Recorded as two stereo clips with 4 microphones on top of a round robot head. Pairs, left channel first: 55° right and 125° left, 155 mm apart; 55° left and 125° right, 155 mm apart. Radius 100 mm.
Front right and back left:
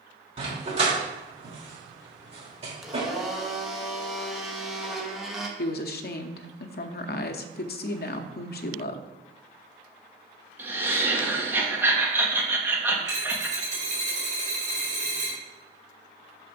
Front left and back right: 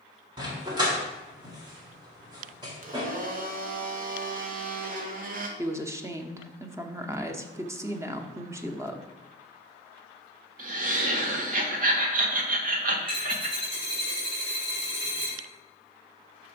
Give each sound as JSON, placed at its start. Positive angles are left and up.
{"t": 0.4, "sound": "a dog barking", "azimuth_deg": 175, "distance_m": 1.2}
{"t": 2.8, "sound": "a blender", "azimuth_deg": -145, "distance_m": 1.1}
{"t": 5.6, "sound": "a woman speaking", "azimuth_deg": -55, "distance_m": 0.7}
{"t": 10.6, "sound": "laughter", "azimuth_deg": -155, "distance_m": 1.4}
{"t": 13.1, "sound": "a dropped coin", "azimuth_deg": 170, "distance_m": 2.5}